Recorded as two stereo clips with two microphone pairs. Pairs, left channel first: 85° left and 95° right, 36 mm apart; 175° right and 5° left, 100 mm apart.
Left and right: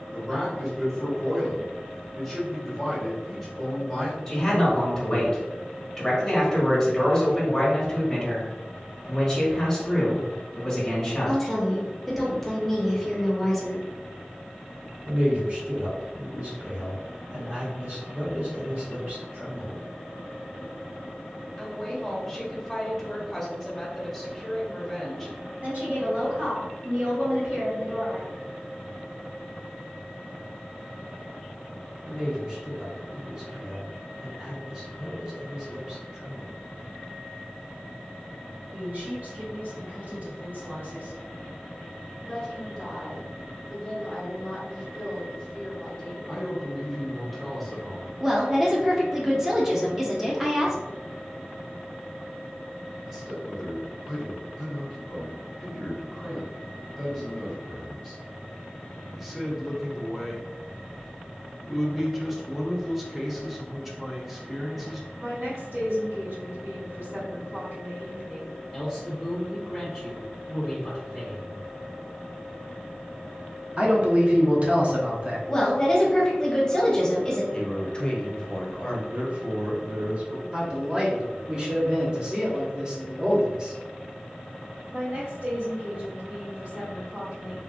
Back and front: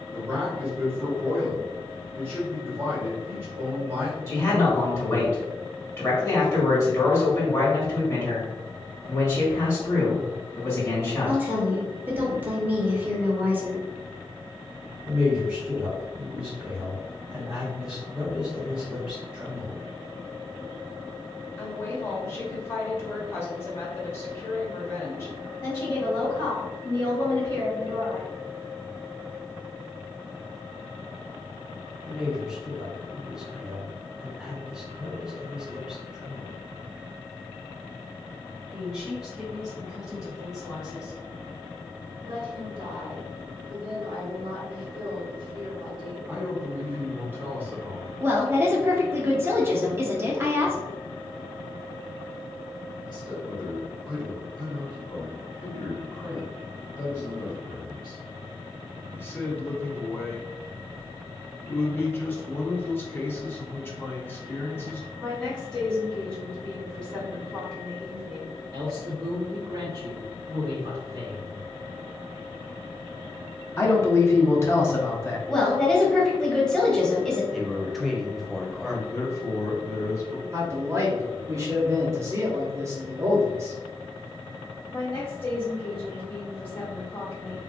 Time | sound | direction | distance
0.1 | a man speaking | 10° left | 1.1 m
4.3 | a man speaking | 170° left | 1.3 m
11.3 | a woman speaking | 15° left | 0.9 m
15.1 | a man speaking | 75° right | 1.5 m
21.6 | a woman speaking | 165° left | 0.9 m
25.6 | a woman speaking | 120° right | 1.8 m
32.1 | a man speaking | 65° right | 1.0 m
38.7 | a woman speaking | 75° right | 1.4 m
42.2 | a woman speaking | 10° left | 1.1 m
46.3 | a man speaking | 5° left | 0.8 m
48.2 | a woman speaking | 25° right | 0.7 m
53.1 | a man speaking | 175° right | 1.4 m
59.1 | a man speaking | 175° right | 0.7 m
65.2 | a woman speaking | 95° right | 1.9 m
68.7 | a man speaking | 25° right | 1.4 m
73.8 | a man speaking | 130° right | 0.7 m
75.5 | a woman speaking | 110° left | 0.9 m
77.5 | a man speaking | 95° left | 0.7 m
79.1 | a man speaking | 130° right | 0.8 m
80.5 | a man speaking | 35° right | 1.0 m
84.9 | a woman speaking | 130° right | 1.2 m